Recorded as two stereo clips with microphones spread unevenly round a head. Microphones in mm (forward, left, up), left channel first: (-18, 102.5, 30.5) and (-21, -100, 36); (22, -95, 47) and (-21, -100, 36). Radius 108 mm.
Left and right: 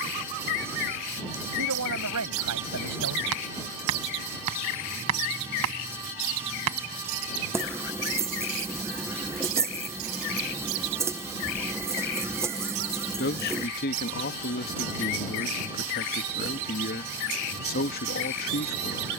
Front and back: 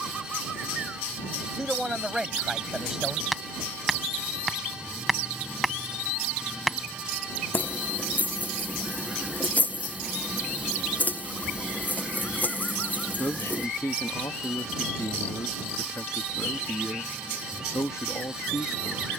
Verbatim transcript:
Two to one on the red, cried Featherstone. Drugs should be taken often with the viewers and protect its throughout the year. So should all tree squirrels.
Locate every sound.
1.6 s a man speaking: 90° right
3.3 s hammering: 80° right
7.5 s keys jangling: 15° right
13.2 s a man speaking: 40° left